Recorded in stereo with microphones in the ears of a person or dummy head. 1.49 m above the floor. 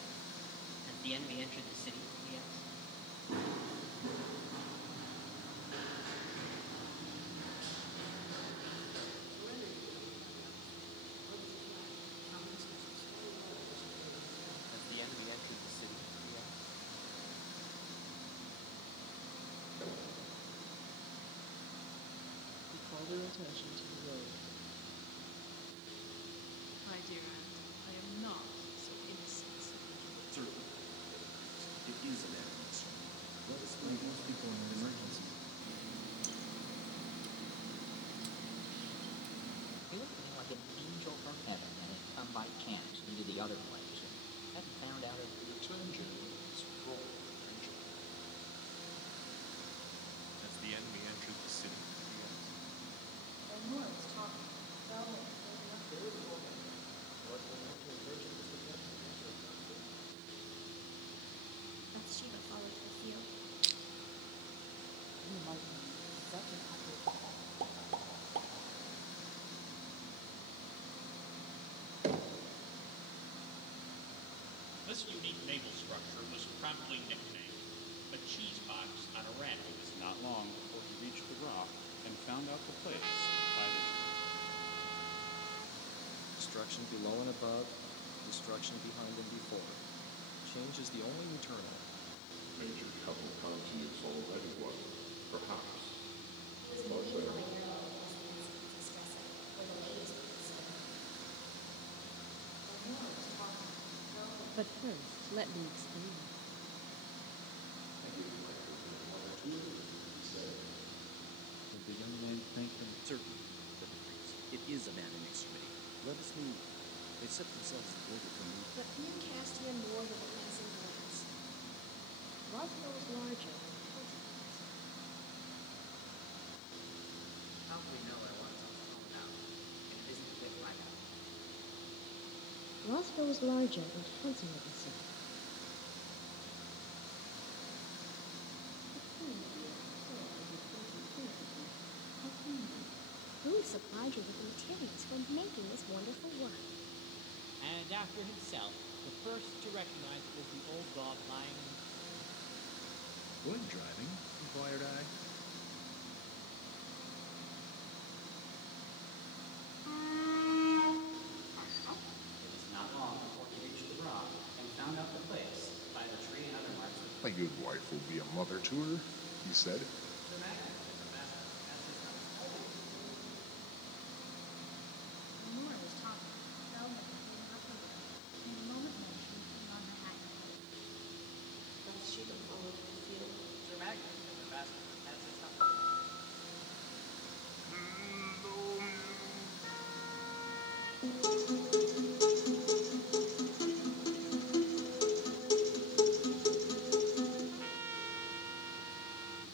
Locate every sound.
0.9 s a man speaking: 5° left (ahead or behind), 3 m
3.3 s running footsteps: 70° right (ahead or behind), 5 m; by 9.1 s 65° right (ahead or behind), 8.5 m
9.3 s a man speaking: 80° right, 6 m
14.7 s a man speaking: 20° left (ahead or behind), 1.0 m
19.8 s knocking: 5° right (ahead or behind), 6.5 m
22.7 s a woman speaking: 30° right (ahead or behind), 1.1 m
26.9 s a woman speaking: 70° left (ahead or behind), 1.4 m
30.3 s a man speaking: 85° right, 2.5 m
33.8 s a man speaking: 80° right, 1.7 m
35.6 s a running tap: 45° right (ahead or behind), 1.3 m
39.9 s a man speaking: 20° left (ahead or behind), 1.5 m
45.4 s a man speaking: 35° left (ahead or behind), 3.5 m
50.4 s a man speaking: 70° right (ahead or behind), 1.0 m
53.5 s a woman speaking: 30° right (ahead or behind), 4 m
55.9 s a man speaking: 15° left (ahead or behind), 4.5 m
61.9 s a woman speaking: 75° right (ahead or behind), 1.9 m
63.6 s crushing: 40° right (ahead or behind), 0.8 m
65.2 s a woman speaking: 20° right (ahead or behind), 1.9 m
67.1 s a pop: 50° right (ahead or behind), 2 m
72.0 s knocking: 40° right (ahead or behind), 1.4 m
74.8 s a man speaking: 35° right (ahead or behind), 3.5 m
79.7 s a man speaking: 40° left (ahead or behind), 1.0 m
82.9 s a trumpet: 25° right (ahead or behind), 0.6 m
86.4 s a man speaking: 65° left (ahead or behind), 0.7 m
92.6 s a man speaking: 55° right (ahead or behind), 2 m
96.6 s a woman speaking: 60° right (ahead or behind), 9 m
102.7 s a woman speaking: 50° left (ahead or behind), 5 m
104.6 s a woman speaking: 45° right (ahead or behind), 0.5 m
108.0 s a man speaking: 75° right (ahead or behind), 4.5 m
111.7 s a man speaking: 80° left, 0.7 m
113.0 s a man speaking: 50° right (ahead or behind), 0.6 m
118.8 s a woman speaking: 30° right (ahead or behind), 2.5 m
122.5 s a woman speaking: 10° right (ahead or behind), 2 m
127.7 s a man speaking: 85° left, 3 m
132.8 s a woman speaking: 35° left (ahead or behind), 0.6 m
138.9 s a woman speaking: 10° left (ahead or behind), 3 m
143.4 s a woman speaking: 65° left (ahead or behind), 0.6 m
147.6 s a man speaking: 30° right (ahead or behind), 0.7 m
153.4 s a man speaking: 60° left (ahead or behind), 0.8 m
159.9 s a shout: 90° left, 1.3 m
162.4 s a man speaking: 60° right (ahead or behind), 5 m
167.2 s a man speaking: 20° left (ahead or behind), 1.0 m
170.2 s a man speaking: 60° right (ahead or behind), 5.5 m
175.4 s a woman speaking: 70° left (ahead or behind), 2.5 m
181.8 s a woman speaking: 25° right (ahead or behind), 6.5 m
183.6 s a man speaking: 15° right (ahead or behind), 4 m
185.6 s a piano: 35° left (ahead or behind), 2 m
187.6 s singing: 15° right (ahead or behind), 0.9 m
189.6 s a trumpet: 20° left (ahead or behind), 3 m
191.0 s a guitar: 20° left (ahead or behind), 3 m
197.5 s a trumpet: 15° right (ahead or behind), 0.6 m